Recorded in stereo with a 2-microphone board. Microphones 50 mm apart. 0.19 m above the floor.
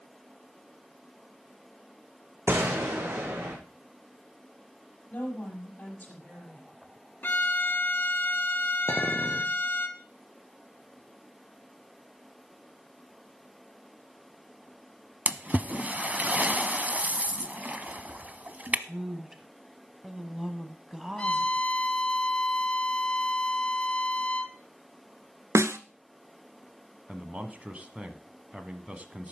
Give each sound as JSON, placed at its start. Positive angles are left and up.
{"t": 2.5, "sound": "a gunshot", "side_deg": -50, "distance_m": 3.5}
{"t": 5.1, "sound": "a woman speaking", "side_deg": 40, "distance_m": 6.5}
{"t": 7.2, "sound": "a violin", "side_deg": 40, "distance_m": 1.1}
{"t": 8.9, "sound": "a clink", "side_deg": 50, "distance_m": 3.0}
{"t": 15.3, "sound": "a splash", "side_deg": -35, "distance_m": 0.6}
{"t": 18.9, "sound": "a woman speaking", "side_deg": -15, "distance_m": 1.2}
{"t": 21.2, "sound": "a violin", "side_deg": 20, "distance_m": 0.5}
{"t": 25.6, "sound": "a snare drum", "side_deg": -70, "distance_m": 0.7}
{"t": 27.1, "sound": "a man speaking", "side_deg": -25, "distance_m": 1.3}